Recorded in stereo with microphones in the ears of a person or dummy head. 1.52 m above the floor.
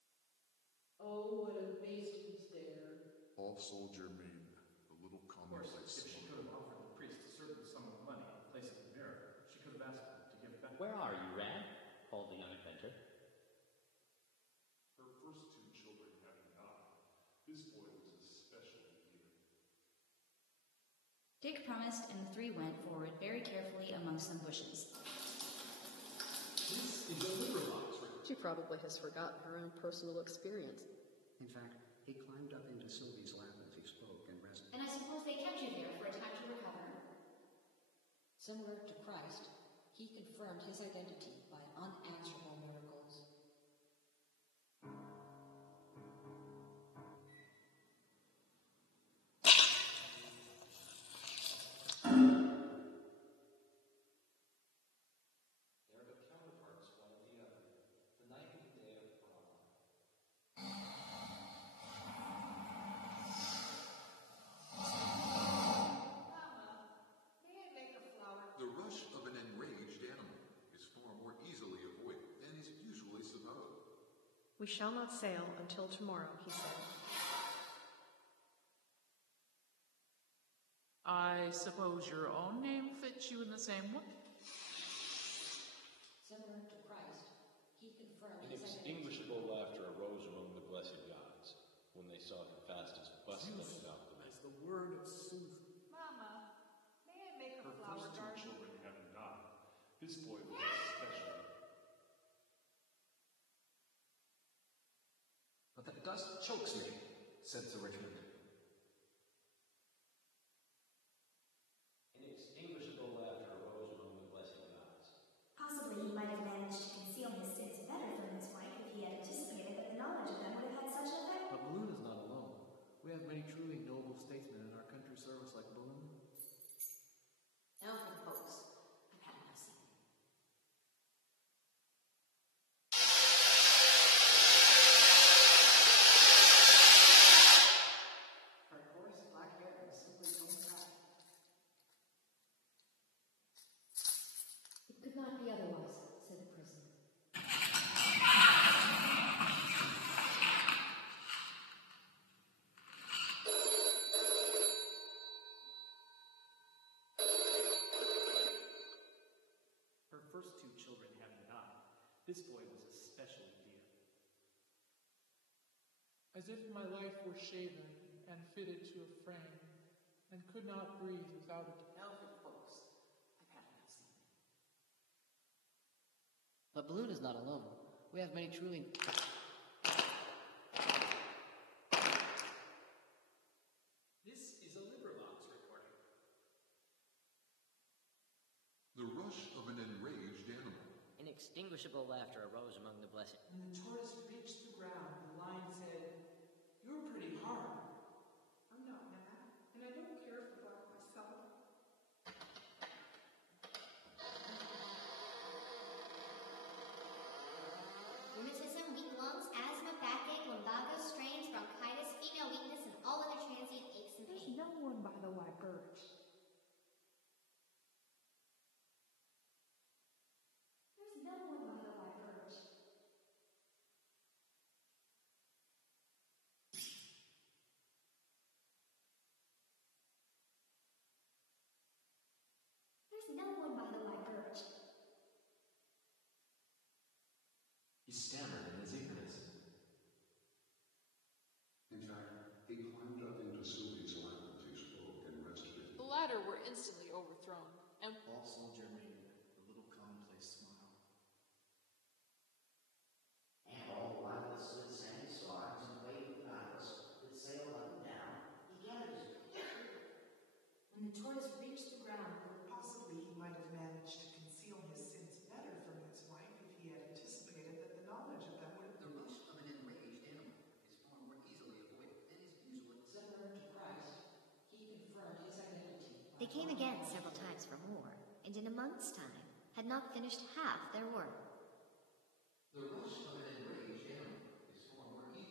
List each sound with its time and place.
1.0 s a woman speaking: 50° left (ahead or behind), 2.5 m
3.4 s a man speaking: 50° left (ahead or behind), 0.8 m
5.5 s a man speaking: 80° right, 1.9 m
10.8 s a man speaking: 25° left (ahead or behind), 0.6 m
15.0 s a man speaking: 40° left (ahead or behind), 3.5 m
21.4 s a woman speaking: 60° left (ahead or behind), 1.0 m
24.9 s dripping: 5° left (ahead or behind), 1.4 m
26.7 s a man speaking: 5° left (ahead or behind), 2.5 m
28.2 s a woman speaking: 25° left (ahead or behind), 0.7 m
31.4 s a man speaking: 80° right, 1.2 m
34.7 s a woman speaking: 70° left (ahead or behind), 3 m
38.4 s a woman speaking: 30° left (ahead or behind), 1.6 m
44.8 s a piano: 15° left (ahead or behind), 0.7 m
47.3 s a microwave: 75° left (ahead or behind), 4 m
49.4 s a splash: 35° left (ahead or behind), 0.6 m
52.0 s hammering: 15° right (ahead or behind), 3 m
55.9 s a man speaking: 35° left (ahead or behind), 5 m
60.6 s snoring: 55° left (ahead or behind), 3 m
66.3 s a woman speaking: 30° left (ahead or behind), 4 m
68.6 s a man speaking: 85° left, 1.3 m
74.6 s a woman speaking: 45° left (ahead or behind), 0.6 m
76.5 s dishes clattering: 60° left (ahead or behind), 5.5 m
81.0 s a woman speaking: 70° right (ahead or behind), 0.7 m
84.1 s tearing paper: 60° left (ahead or behind), 1.7 m
86.2 s a woman speaking: 45° left (ahead or behind), 4 m
88.4 s a man speaking: 30° right (ahead or behind), 1.4 m
93.3 s a man speaking: 60° left (ahead or behind), 1.2 m
95.9 s a woman speaking: 10° right (ahead or behind), 1.6 m
97.6 s a man speaking: centre (ahead or behind), 2 m
100.5 s a cat meowing: 35° left (ahead or behind), 3.5 m
105.8 s a man speaking: 25° left (ahead or behind), 1.7 m
112.1 s a man speaking: 65° left (ahead or behind), 5.5 m
115.6 s a woman speaking: 70° left (ahead or behind), 2 m
121.5 s a man speaking: 55° left (ahead or behind), 0.9 m
126.3 s keys jangling: 5° right (ahead or behind), 0.7 m
127.8 s a woman speaking: 75° left (ahead or behind), 2 m
132.9 s hammering: 50° left (ahead or behind), 4 m
138.7 s a man speaking: 15° left (ahead or behind), 3 m
140.2 s keys jangling: 25° left (ahead or behind), 0.5 m
144.9 s a woman speaking: 50° left (ahead or behind), 1.1 m
147.3 s a sliding door: 50° left (ahead or behind), 1.1 m
153.4 s a phone ringing: 25° right (ahead or behind), 0.5 m
160.1 s a man speaking: 50° right (ahead or behind), 0.8 m
166.3 s a woman speaking: 25° right (ahead or behind), 1.2 m
171.9 s a woman speaking: 15° right (ahead or behind), 2 m
176.8 s a man speaking: 50° right (ahead or behind), 0.6 m
178.9 s a crack: 50° left (ahead or behind), 0.9 m
184.2 s a man speaking: 60° left (ahead or behind), 1.9 m
188.9 s a man speaking: 85° right, 0.8 m
191.2 s a man speaking: 75° right (ahead or behind), 0.6 m
193.5 s a woman speaking: 65° left (ahead or behind), 3 m
198.7 s a woman speaking: 55° left (ahead or behind), 3.5 m
202.3 s a squeak: 20° right (ahead or behind), 1.0 m
208.3 s a woman speaking: 60° left (ahead or behind), 1.7 m
214.3 s a woman speaking: 50° left (ahead or behind), 0.7 m
221.0 s a woman speaking: 55° left (ahead or behind), 3.5 m
226.7 s a clunk: 20° right (ahead or behind), 1.7 m
233.1 s a woman speaking: 65° left (ahead or behind), 2 m
238.1 s a man speaking: 35° left (ahead or behind), 2.5 m
241.9 s a man speaking: 60° left (ahead or behind), 5 m
246.0 s a woman speaking: 35° left (ahead or behind), 0.5 m
248.3 s a man speaking: 55° right (ahead or behind), 1.5 m
253.7 s a man speaking: 55° left (ahead or behind), 5 m
259.3 s a sneeze: 50° left (ahead or behind), 5.5 m
260.9 s a woman speaking: 55° left (ahead or behind), 4.5 m
262.7 s a woman speaking: 15° left (ahead or behind), 5 m
269.0 s a man speaking: 80° right, 2.5 m
273.1 s a woman speaking: 65° left (ahead or behind), 3.5 m
276.4 s a woman speaking: 70° right (ahead or behind), 0.7 m
282.7 s a man speaking: 45° left (ahead or behind), 5 m